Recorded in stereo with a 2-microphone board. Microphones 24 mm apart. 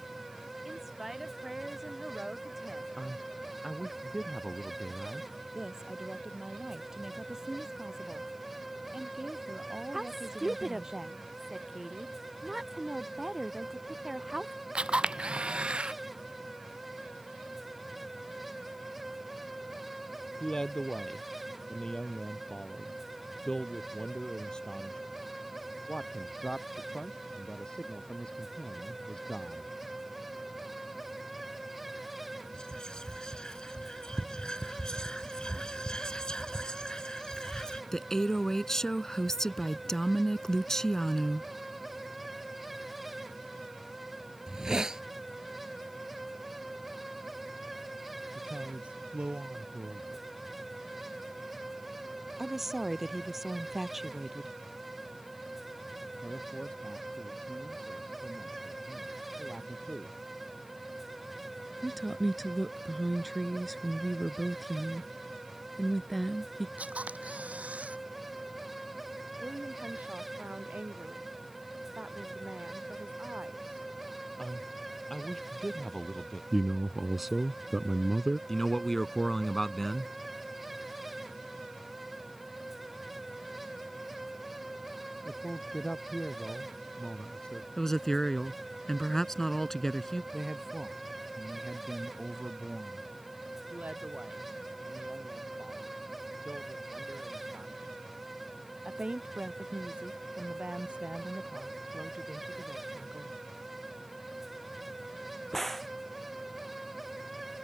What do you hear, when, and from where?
0.7 s a woman speaking: 10° right (ahead or behind)
3.0 s a man speaking: 5° right (ahead or behind)
5.5 s a woman speaking: 30° right (ahead or behind)
9.9 s a woman speaking: 15° right (ahead or behind)
14.8 s a camera shutter: 40° right (ahead or behind)
20.4 s a man speaking: 30° left (ahead or behind)
25.9 s a man speaking: 30° left (ahead or behind)
32.5 s whispering: 30° left (ahead or behind)
37.9 s a woman speaking: 20° left (ahead or behind)
44.5 s a hiss: 25° right (ahead or behind)
48.4 s a man speaking: 55° right (ahead or behind)
52.4 s a woman speaking: 15° right (ahead or behind)
56.2 s a man speaking: 25° left (ahead or behind)
61.8 s a woman speaking: 5° left (ahead or behind)
66.8 s a camera shutter: 70° right (ahead or behind)
69.4 s a woman speaking: 80° right
74.4 s a man speaking: 15° left (ahead or behind)
76.5 s a man speaking: 5° right (ahead or behind)
78.5 s a man speaking: 15° left (ahead or behind)
85.2 s a man speaking: 35° left (ahead or behind)
87.8 s a woman speaking: 15° left (ahead or behind)
90.3 s a man speaking: 20° right (ahead or behind)
93.7 s a man speaking: 80° right
98.8 s a woman speaking: 55° right (ahead or behind)
105.5 s a crack: 5° left (ahead or behind)